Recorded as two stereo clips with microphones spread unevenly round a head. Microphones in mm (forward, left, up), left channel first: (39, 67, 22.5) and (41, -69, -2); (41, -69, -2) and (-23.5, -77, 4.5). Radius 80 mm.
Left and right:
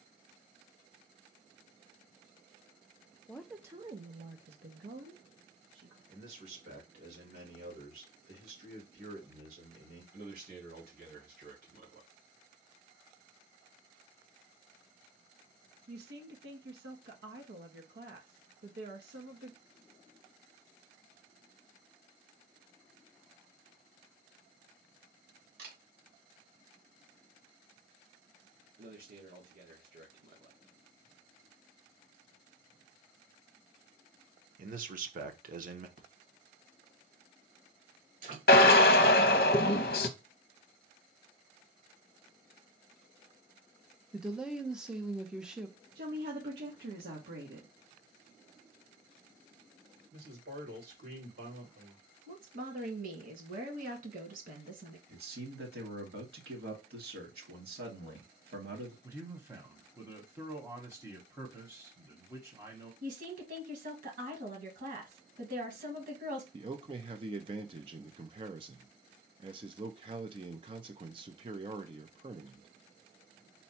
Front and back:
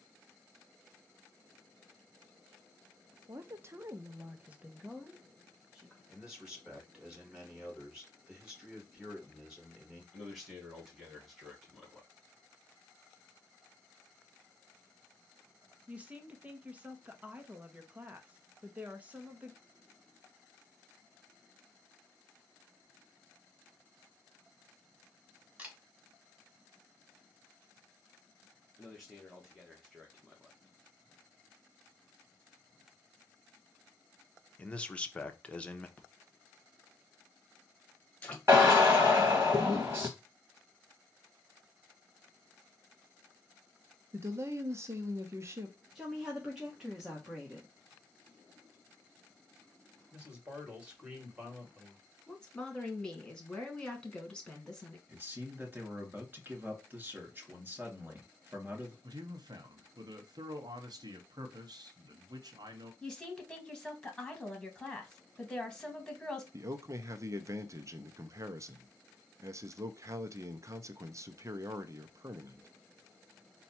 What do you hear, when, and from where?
3.3 s a woman speaking: 155° left, 0.5 m; by 6.0 s 90° right, 1.6 m
6.1 s a man speaking: 95° right, 2.5 m
10.1 s a man speaking: 85° right, 2.5 m
15.9 s a woman speaking: 110° right, 0.9 m
25.6 s a camera shutter: 105° right, 1.7 m
28.8 s a man speaking: 85° right, 1.3 m
34.6 s a man speaking: 65° right, 1.0 m
36.0 s a splash: 65° right, 1.5 m
38.5 s a drill: 115° left, 0.7 m
44.1 s a woman speaking: 175° left, 0.6 m
46.0 s a woman speaking: 95° right, 1.3 m
50.1 s a man speaking: 100° right, 3 m
52.3 s a woman speaking: 75° right, 2.5 m
55.1 s a man speaking: 115° right, 2.5 m
59.0 s a man speaking: 165° right, 1.1 m
63.0 s a woman speaking: 75° right, 2 m
66.5 s a man speaking: 150° right, 0.6 m